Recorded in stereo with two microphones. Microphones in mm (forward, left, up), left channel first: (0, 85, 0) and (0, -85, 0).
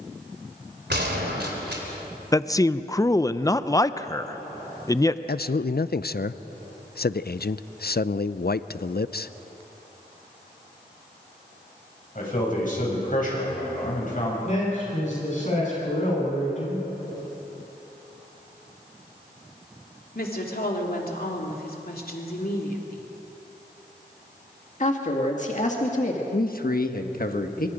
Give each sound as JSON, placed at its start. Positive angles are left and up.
{"t": 0.9, "sound": "a gunshot", "side_deg": -80, "distance_m": 3.0}
{"t": 2.3, "sound": "a man speaking", "side_deg": 20, "distance_m": 0.5}
{"t": 5.3, "sound": "a man speaking", "side_deg": 65, "distance_m": 0.5}
{"t": 12.2, "sound": "a man speaking", "side_deg": 55, "distance_m": 7.0}
{"t": 14.4, "sound": "a man speaking", "side_deg": 45, "distance_m": 9.5}
{"t": 20.1, "sound": "a woman speaking", "side_deg": 60, "distance_m": 3.0}
{"t": 24.8, "sound": "a man speaking", "side_deg": 45, "distance_m": 1.9}
{"t": 26.3, "sound": "a man speaking", "side_deg": 60, "distance_m": 1.3}